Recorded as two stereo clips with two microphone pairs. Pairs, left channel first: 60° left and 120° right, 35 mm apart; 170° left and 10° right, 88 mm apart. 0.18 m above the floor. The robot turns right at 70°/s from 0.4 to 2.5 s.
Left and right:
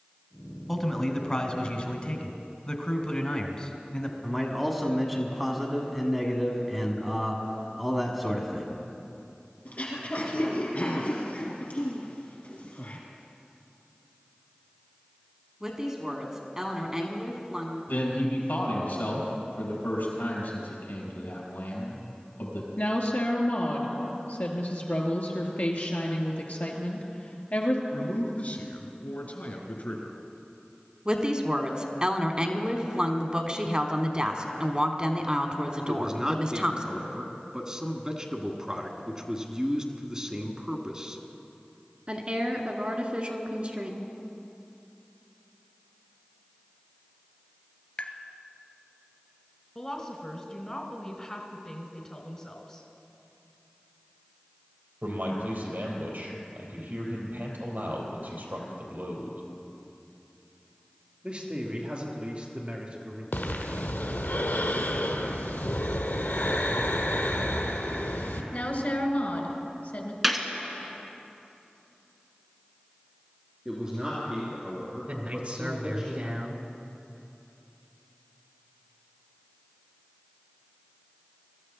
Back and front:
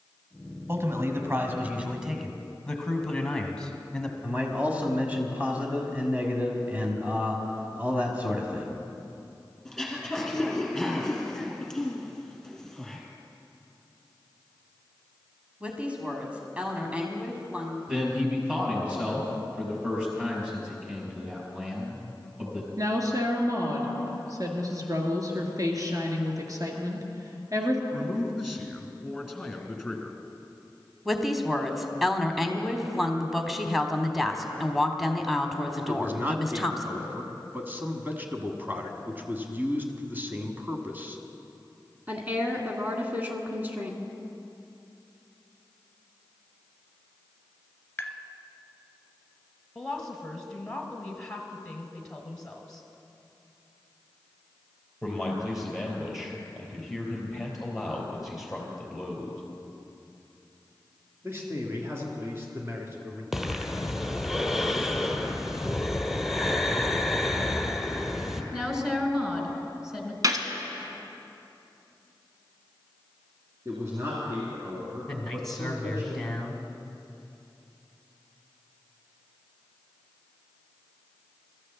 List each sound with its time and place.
0.7 s a man speaking: 30° right, 1.3 m; by 4.1 s 95° left, 1.3 m
4.2 s a man speaking: 30° right, 1.5 m
9.7 s throat clearing: 85° left, 3 m
15.6 s a woman speaking: 65° right, 1.5 m
17.9 s a man speaking: 65° left, 5 m
22.8 s a woman speaking: 30° left, 2.5 m
27.9 s a man speaking: 80° left, 2.5 m
31.1 s a woman speaking: 95° right, 1.1 m
35.9 s a man speaking: 60° right, 1.5 m
42.1 s a woman speaking: 75° right, 1.9 m
48.0 s tapping: 105° left, 0.9 m
49.8 s a woman speaking: 95° left, 1.2 m
55.0 s a man speaking: 100° right, 3.5 m
61.2 s a man speaking: 65° right, 3 m
63.3 s breathing: 75° left, 1.1 m
68.5 s a woman speaking: 70° left, 2 m
70.2 s a gunshot: 35° right, 1.3 m
73.7 s a man speaking: 55° right, 2.5 m
75.1 s a man speaking: 105° right, 1.4 m